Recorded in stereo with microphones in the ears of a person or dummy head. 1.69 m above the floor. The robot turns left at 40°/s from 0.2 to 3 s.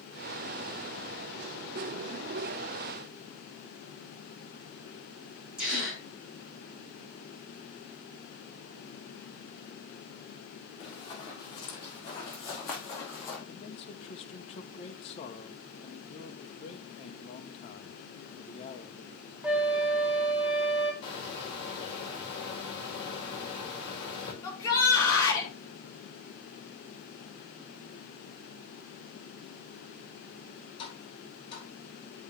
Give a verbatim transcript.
Then Sir Tristram took great sorrow, and endured with great pain long time, for the arrow.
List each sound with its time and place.
5.6 s a gasp: 10° right (ahead or behind), 4 m
10.8 s running footsteps: 20° left (ahead or behind), 5 m; by 13.4 s 10° left (ahead or behind), 3.5 m
13.5 s a man speaking: 30° left (ahead or behind), 1.1 m
19.4 s a flute: 5° right (ahead or behind), 0.7 m
21.0 s a hiss: 30° left (ahead or behind), 6 m
24.4 s a shout: 15° left (ahead or behind), 4.5 m
30.8 s tapping: 25° left (ahead or behind), 3 m